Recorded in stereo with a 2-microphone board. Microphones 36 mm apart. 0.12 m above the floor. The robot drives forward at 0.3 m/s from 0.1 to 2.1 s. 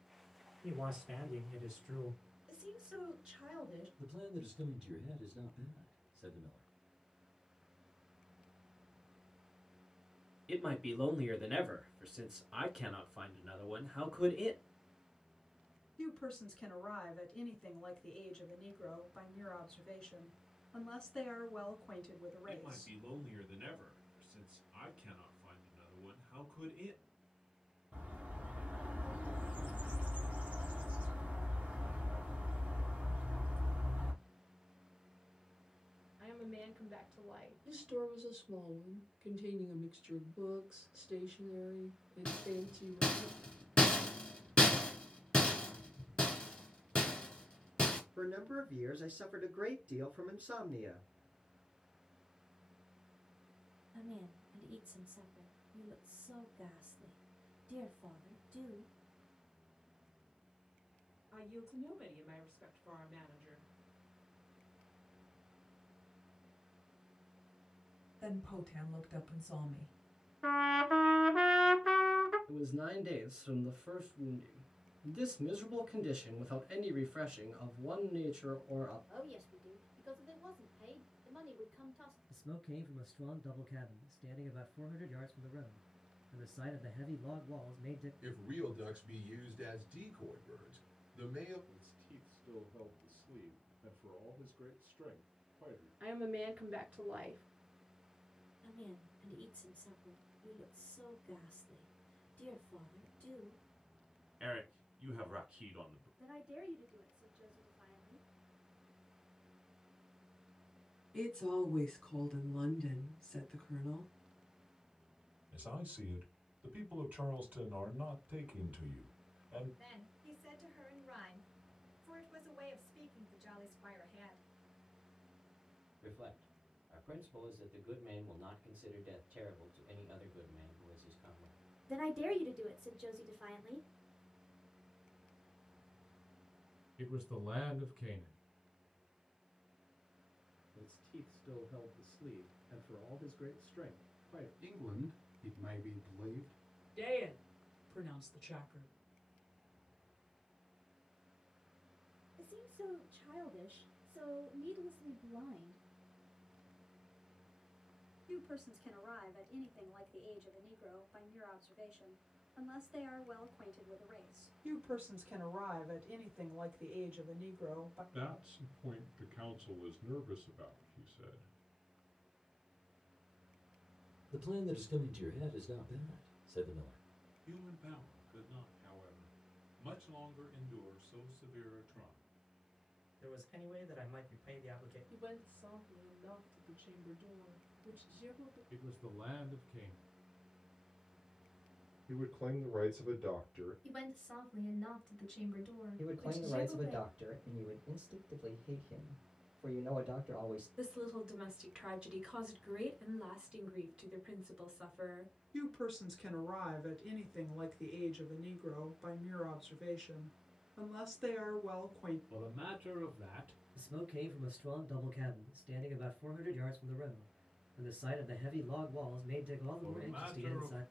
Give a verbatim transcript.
He was standing, it is true. It seems so childish. The plan that is coming to your head is not bad, said the miller. It might be lonelier than ever, for since I cannot find another one, how could it? Few persons can arrive at anything like the age of a Negro by mere observation, unless they are well acquainted with the race. It might be lonelier than ever, for since I cannot find another one, how could it? A man come back to life. His store was a small one, containing a mixture of books, stationery, and fancy For a number of years, I suffered a great deal from insomnia. Come in and eat some supper. You look so ghastly. Dear father, do. I yield to nobody in my respect for our manager. Then Potan looked up and saw me. It was nine days from the first wounding. This miserable condition, without any refreshing of one nature or other. Oh yes we do, because if it wasn't paid, the money would come to us. The smoke came from a strong double cabin, standing about four hundred yards from the road, and the sight of the heavy log walls made Dick... If real ducks be used as decoy birds, the male... His teeth still held the sleeve, and for all his great strength, fighter. I am a man come back to life. Come in and eat some supper. You look so ghastly. Dear father, do. Eric, you have Rakid on the... Then I dare you to do it, said Joseph defiantly. It's always cold in London, said the colonel. As I see it, the people of Charleston are not taking to you, and... Then he said to her in rhyme, for it was a way of speaking the jolly squire had. Reflect. Our principle is that the good man will not consider death terrible to any other good man who is his comrade. Then I dare you to do it, said Josie defiantly. It was the land of Canaan. His teeth still held the sleeve, and for all his great strength, fighter. England, it may be believed. Dead, pronounced the chakra. It seems so childish, so needlessly blind. Few persons can arrive at anything like the age of a Negro by mere observation, unless they are well acquainted with the race. Few persons can arrive at anything like the age of a Negro by... That's a point the council is nervous about, he said. The plan that is coming to your head is not bad, said the miller. Human power could not, however, much longer endure so severe a trial. There was any way that I might repay the obligation. He went softly and knocked at the chamber door, which Giraud... It was the land of Canaan. He would claim the rights of a doctor. He went softly and knocked at the chamber door. He would claim the rights of a doctor, and you would instinctively hate him. For you know a doctor always... This little domestic tragedy caused great and lasting grief to their principal sufferer. Few persons can arrive at anything like the age of a Negro by mere observation, unless they are well acquainted. For the matter of that... The smoke came from a strong double cabin, standing about four hundred yards from the road, and the sight of the heavy log walls made Dick all the more anxious to get inside.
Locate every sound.
0.6 s a man speaking: 20° right (ahead or behind), 1.6 m
2.5 s a woman speaking: 20° right (ahead or behind), 1.7 m
4.0 s a man speaking: 25° right (ahead or behind), 1.8 m
10.5 s a man speaking: 10° right (ahead or behind), 1.1 m
16.0 s a woman speaking: 15° left (ahead or behind), 1.3 m
22.5 s a man speaking: 25° right (ahead or behind), 2.5 m
27.9 s a bird: 45° right (ahead or behind), 2.0 m
36.2 s a woman speaking: 25° right (ahead or behind), 1.5 m
37.6 s a woman speaking: 20° right (ahead or behind), 1.4 m
42.2 s a rattle: 25° left (ahead or behind), 1.2 m
48.2 s a man speaking: 40° right (ahead or behind), 1.3 m
53.9 s a woman speaking: 30° right (ahead or behind), 2.5 m
61.3 s a woman speaking: 10° right (ahead or behind), 2.5 m
68.2 s a woman speaking: 10° left (ahead or behind), 1.7 m
70.4 s a trumpet: 10° right (ahead or behind), 0.5 m
72.5 s a man speaking: 15° right (ahead or behind), 1.1 m
79.1 s a woman speaking: 10° right (ahead or behind), 1.5 m
82.3 s a man speaking: 5° left (ahead or behind), 1.3 m
88.2 s a man speaking: 25° right (ahead or behind), 1.8 m
91.7 s a man speaking: 50° right (ahead or behind), 2 m
96.0 s a woman speaking: 40° right (ahead or behind), 1.6 m
98.6 s a woman speaking: 25° left (ahead or behind), 1.4 m
104.4 s a man speaking: 25° right (ahead or behind), 1.1 m
106.2 s a woman speaking: 25° right (ahead or behind), 1.2 m
111.1 s a woman speaking: 15° left (ahead or behind), 1.4 m
115.5 s a man speaking: 40° right (ahead or behind), 3 m
119.8 s a woman speaking: centre (ahead or behind), 2 m
126.0 s a man speaking: 35° right (ahead or behind), 2 m
131.9 s a woman speaking: 10° right (ahead or behind), 1.4 m
137.0 s a man speaking: 20° right (ahead or behind), 1.2 m
140.8 s a man speaking: 30° left (ahead or behind), 1.3 m
144.6 s a man speaking: 35° right (ahead or behind), 1.8 m
147.0 s a woman speaking: 5° right (ahead or behind), 1.8 m
152.4 s a woman speaking: 50° right (ahead or behind), 2.5 m
158.3 s a woman speaking: 10° right (ahead or behind), 1.2 m
164.6 s a woman speaking: 30° right (ahead or behind), 3 m
168.1 s a man speaking: 20° right (ahead or behind), 1.3 m
174.3 s a man speaking: 25° right (ahead or behind), 2 m
177.5 s a man speaking: 20° right (ahead or behind), 2.5 m
183.2 s a man speaking: centre (ahead or behind), 2 m
185.1 s a woman speaking: 50° right (ahead or behind), 2 m
188.7 s a man speaking: 30° right (ahead or behind), 1.4 m
192.1 s a man speaking: 10° right (ahead or behind), 1.6 m
193.8 s a woman speaking: 5° left (ahead or behind), 1.9 m
196.0 s a man speaking: 30° right (ahead or behind), 2.5 m
200.8 s a woman speaking: 25° right (ahead or behind), 1.4 m
205.5 s a woman speaking: centre (ahead or behind), 1.3 m
212.3 s a man speaking: 45° right (ahead or behind), 2 m
213.8 s a man speaking: 35° right (ahead or behind), 1.5 m
219.8 s a man speaking: 30° right (ahead or behind), 2.5 m